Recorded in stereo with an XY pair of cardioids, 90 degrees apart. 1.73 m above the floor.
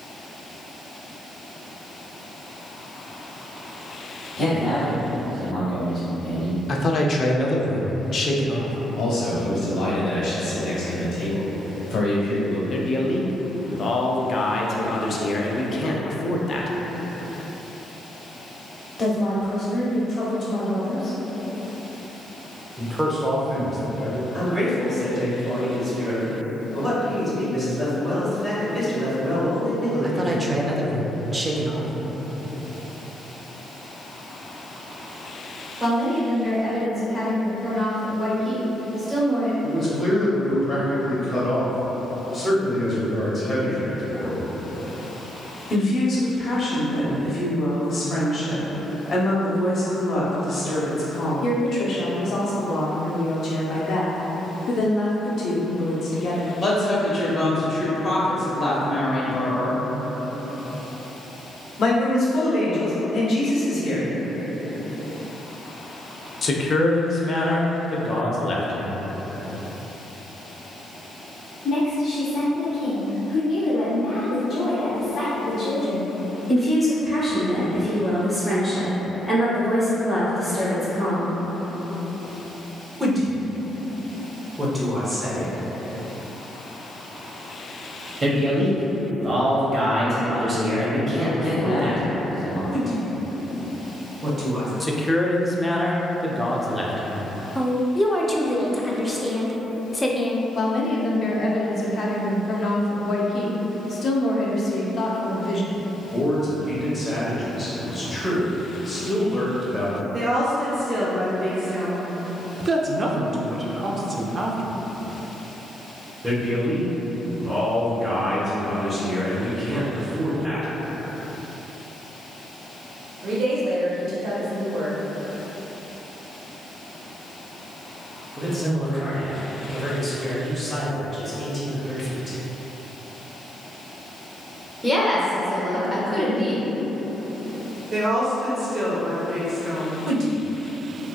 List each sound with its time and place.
4.4 s a man speaking: 35° left, 1.3 m
6.7 s a man speaking: 45° left, 0.6 m
9.0 s a man speaking: 65° left, 1.4 m
12.7 s a man speaking: 45° left, 0.6 m
19.0 s a woman speaking: 45° left, 1.4 m
22.8 s a man speaking: 20° right, 1.0 m
24.3 s a man speaking: 5° right, 1.9 m
30.0 s a man speaking: 30° right, 0.6 m
35.8 s a woman speaking: 20° right, 1.6 m
39.6 s a man speaking: 25° left, 1.6 m
45.7 s a woman speaking: 35° left, 1.3 m
51.4 s a woman speaking: 65° left, 0.6 m
56.6 s a woman speaking: 35° left, 1.3 m
61.8 s a man speaking: 60° left, 1.2 m
66.4 s a man speaking: 45° left, 0.7 m
71.7 s a woman speaking: 70° left, 0.9 m
76.5 s a woman speaking: 15° right, 1.8 m
83.0 s a woman speaking: 10° right, 1.3 m
88.2 s a man speaking: 40° right, 1.6 m
91.4 s a man speaking: 40° left, 1.1 m
92.7 s a woman speaking: 40° right, 1.6 m
94.8 s a man speaking: 5° left, 0.5 m
97.5 s a woman speaking: 10° left, 0.6 m
100.5 s a woman speaking: 50° left, 0.7 m
106.1 s a man speaking: 10° left, 1.2 m
110.1 s a woman speaking: 45° right, 0.6 m
112.6 s a woman speaking: 40° right, 0.6 m
116.2 s a man speaking: 20° right, 1.0 m
123.2 s a woman speaking: 65° right, 1.0 m
128.4 s a man speaking: 5° left, 1.6 m
134.8 s a woman speaking: 5° right, 1.2 m
137.9 s a woman speaking: 40° right, 1.1 m
140.1 s a woman speaking: 65° right, 0.8 m